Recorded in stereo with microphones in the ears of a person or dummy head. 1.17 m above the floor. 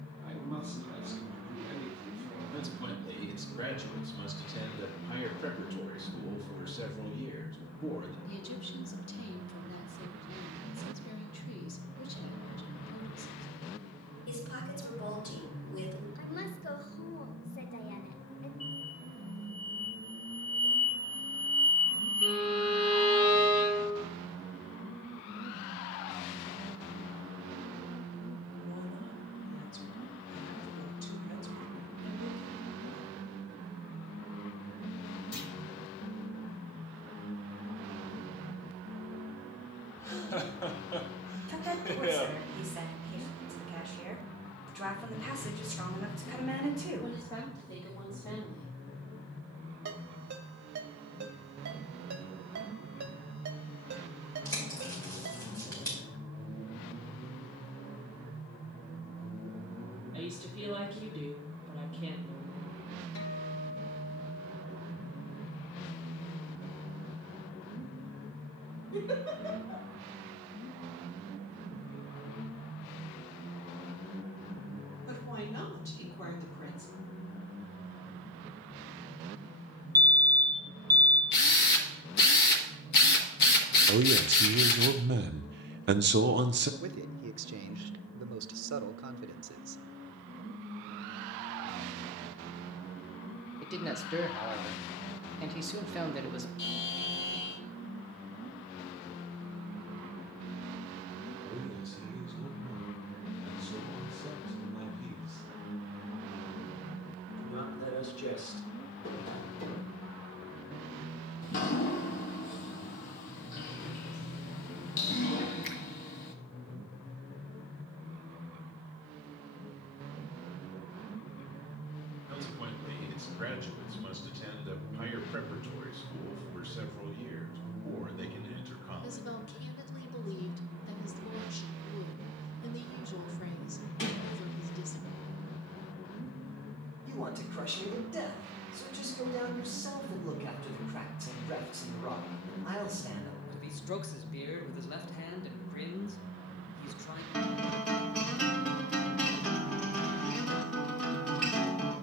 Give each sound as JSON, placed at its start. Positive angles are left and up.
{"t": 0.2, "sound": "a man speaking", "side_deg": -5, "distance_m": 4.0}
{"t": 2.5, "sound": "a man speaking", "side_deg": 30, "distance_m": 2.5}
{"t": 8.2, "sound": "a woman speaking", "side_deg": 80, "distance_m": 1.8}
{"t": 14.3, "sound": "a woman speaking", "side_deg": 75, "distance_m": 5.5}
{"t": 16.1, "sound": "a woman speaking", "side_deg": 50, "distance_m": 0.9}
{"t": 18.6, "sound": "an explosion", "side_deg": 40, "distance_m": 4.0}
{"t": 22.2, "sound": "a violin", "side_deg": 55, "distance_m": 3.0}
{"t": 28.5, "sound": "a woman speaking", "side_deg": 85, "distance_m": 3.0}
{"t": 35.3, "sound": "a clunk", "side_deg": 50, "distance_m": 2.0}
{"t": 40.0, "sound": "laughter", "side_deg": 20, "distance_m": 0.9}
{"t": 41.5, "sound": "a woman speaking", "side_deg": 5, "distance_m": 2.0}
{"t": 47.0, "sound": "a woman speaking", "side_deg": 25, "distance_m": 1.7}
{"t": 49.9, "sound": "a ringtone", "side_deg": -50, "distance_m": 0.8}
{"t": 54.5, "sound": "a bird", "side_deg": 25, "distance_m": 1.9}
{"t": 60.1, "sound": "a woman speaking", "side_deg": -20, "distance_m": 3.0}
{"t": 63.1, "sound": "a guitar", "side_deg": 75, "distance_m": 1.2}
{"t": 68.9, "sound": "a giggle", "side_deg": 30, "distance_m": 2.0}
{"t": 75.1, "sound": "a woman speaking", "side_deg": 25, "distance_m": 4.0}
{"t": 80.0, "sound": "a fire alarm", "side_deg": -20, "distance_m": 1.7}
{"t": 81.3, "sound": "a drill", "side_deg": 55, "distance_m": 1.2}
{"t": 83.9, "sound": "a man speaking", "side_deg": -45, "distance_m": 0.5}
{"t": 86.8, "sound": "a man speaking", "side_deg": -75, "distance_m": 0.5}
{"t": 93.6, "sound": "a man speaking", "side_deg": 0, "distance_m": 0.8}
{"t": 96.6, "sound": "a buzzer", "side_deg": 50, "distance_m": 1.0}
{"t": 101.4, "sound": "a man speaking", "side_deg": -15, "distance_m": 4.0}
{"t": 107.4, "sound": "a man speaking", "side_deg": 70, "distance_m": 3.0}
{"t": 109.0, "sound": "tapping", "side_deg": 45, "distance_m": 2.0}
{"t": 111.4, "sound": "dripping", "side_deg": 45, "distance_m": 0.8}
{"t": 115.6, "sound": "a finger snap", "side_deg": 50, "distance_m": 2.0}
{"t": 122.3, "sound": "a man speaking", "side_deg": -10, "distance_m": 1.8}
{"t": 129.0, "sound": "a woman speaking", "side_deg": 60, "distance_m": 0.9}
{"t": 134.0, "sound": "a sliding door", "side_deg": 75, "distance_m": 4.0}
{"t": 137.1, "sound": "a man speaking", "side_deg": 15, "distance_m": 3.0}
{"t": 143.5, "sound": "a man speaking", "side_deg": 60, "distance_m": 0.7}
{"t": 147.3, "sound": "a guitar", "side_deg": 10, "distance_m": 0.9}